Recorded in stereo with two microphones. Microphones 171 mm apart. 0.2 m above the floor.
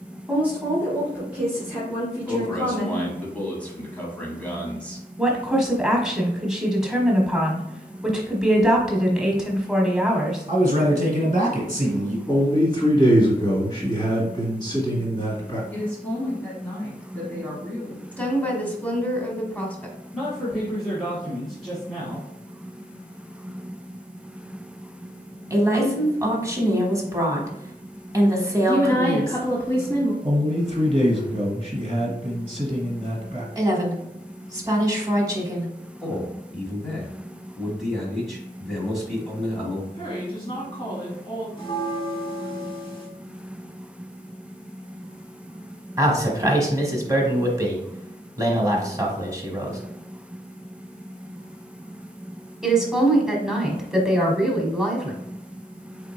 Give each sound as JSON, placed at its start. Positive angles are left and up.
{"t": 0.3, "sound": "a woman speaking", "side_deg": -10, "distance_m": 1.1}
{"t": 2.3, "sound": "a man speaking", "side_deg": 10, "distance_m": 1.2}
{"t": 5.2, "sound": "a woman speaking", "side_deg": -5, "distance_m": 1.1}
{"t": 10.5, "sound": "a man speaking", "side_deg": -30, "distance_m": 1.2}
{"t": 12.3, "sound": "a man speaking", "side_deg": 25, "distance_m": 1.8}
{"t": 15.7, "sound": "a woman speaking", "side_deg": 10, "distance_m": 1.3}
{"t": 18.1, "sound": "a woman speaking", "side_deg": 10, "distance_m": 1.1}
{"t": 20.1, "sound": "a man speaking", "side_deg": 0, "distance_m": 1.5}
{"t": 25.5, "sound": "a woman speaking", "side_deg": -20, "distance_m": 1.0}
{"t": 28.7, "sound": "a woman speaking", "side_deg": 15, "distance_m": 1.0}
{"t": 30.2, "sound": "a man speaking", "side_deg": -30, "distance_m": 1.6}
{"t": 33.5, "sound": "a woman speaking", "side_deg": -20, "distance_m": 1.1}
{"t": 36.0, "sound": "a man speaking", "side_deg": 0, "distance_m": 1.6}
{"t": 39.9, "sound": "a woman speaking", "side_deg": 30, "distance_m": 1.6}
{"t": 41.6, "sound": "a bell", "side_deg": 30, "distance_m": 1.3}
{"t": 46.0, "sound": "a man speaking", "side_deg": -20, "distance_m": 1.0}
{"t": 52.6, "sound": "a woman speaking", "side_deg": -5, "distance_m": 1.1}